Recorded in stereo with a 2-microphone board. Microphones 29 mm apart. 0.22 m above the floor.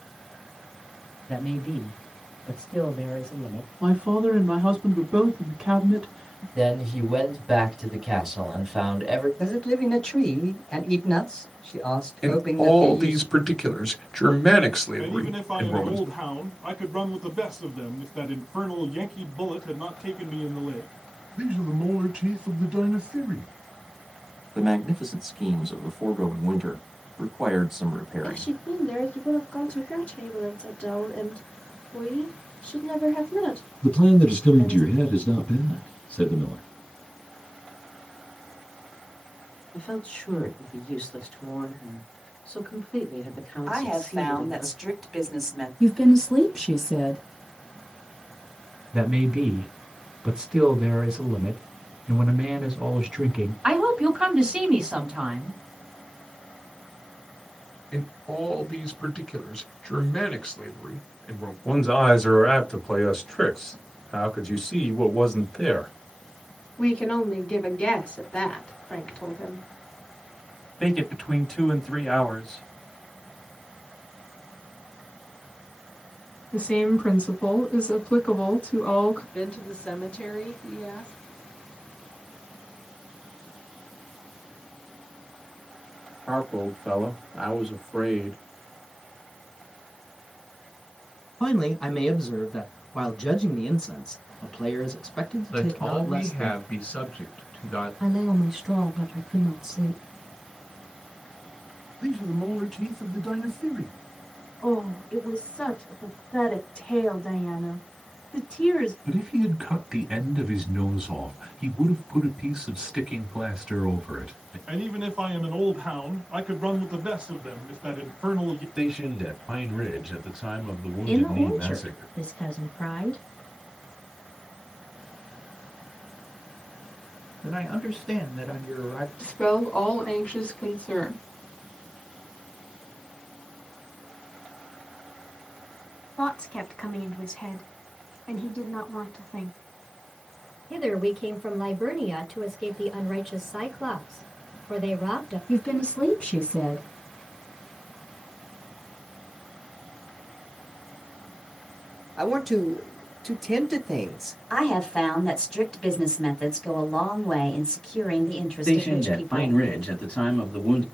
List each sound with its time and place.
1.3 s a man speaking: 25° left (ahead or behind), 1.0 m
3.8 s a woman speaking: 35° right (ahead or behind), 1.5 m
6.5 s a man speaking: 10° right (ahead or behind), 1.7 m
9.4 s a man speaking: 25° left (ahead or behind), 1.3 m
12.2 s a man speaking: 15° left (ahead or behind), 0.9 m
15.0 s a man speaking: 10° right (ahead or behind), 1.2 m
21.4 s a man speaking: 30° right (ahead or behind), 1.2 m
24.6 s a man speaking: 10° right (ahead or behind), 1.0 m
28.2 s a woman speaking: 50° left (ahead or behind), 1.9 m
33.8 s a man speaking: 50° left (ahead or behind), 2 m
39.7 s a woman speaking: 40° left (ahead or behind), 1.8 m
43.7 s a woman speaking: 5° right (ahead or behind), 1.8 m
45.8 s a woman speaking: 15° left (ahead or behind), 1.6 m
48.9 s a man speaking: 25° right (ahead or behind), 1.7 m
53.6 s a woman speaking: 30° right (ahead or behind), 1.7 m
57.9 s a man speaking: 30° left (ahead or behind), 1.4 m
61.6 s a man speaking: 20° left (ahead or behind), 1.1 m
66.8 s a woman speaking: 45° left (ahead or behind), 1.9 m
70.8 s a man speaking: 15° left (ahead or behind), 1.2 m
76.5 s a woman speaking: 50° left (ahead or behind), 2 m
79.3 s a woman speaking: 40° left (ahead or behind), 1.7 m
86.3 s a man speaking: 5° left (ahead or behind), 1.1 m
91.4 s a man speaking: 25° left (ahead or behind), 1.5 m
95.5 s a man speaking: 40° left (ahead or behind), 2 m
98.0 s a woman speaking: 15° right (ahead or behind), 1.8 m
102.0 s a man speaking: 15° left (ahead or behind), 1.1 m
104.6 s a woman speaking: 40° left (ahead or behind), 1.3 m
109.0 s a man speaking: 15° right (ahead or behind), 1.5 m
114.7 s a man speaking: 30° right (ahead or behind), 1.2 m
118.8 s a man speaking: 15° right (ahead or behind), 1.7 m
121.1 s a woman speaking: 50° left (ahead or behind), 2 m
127.4 s a man speaking: centre (ahead or behind), 1.5 m
129.2 s a woman speaking: 45° left (ahead or behind), 1.8 m
136.2 s a woman speaking: 35° left (ahead or behind), 1.5 m
140.7 s a woman speaking: centre (ahead or behind), 1.3 m
145.5 s a woman speaking: 40° left (ahead or behind), 2 m
152.2 s a man speaking: centre (ahead or behind), 1.0 m
154.5 s a woman speaking: 25° left (ahead or behind), 1.7 m
158.7 s a man speaking: 45° left (ahead or behind), 1.5 m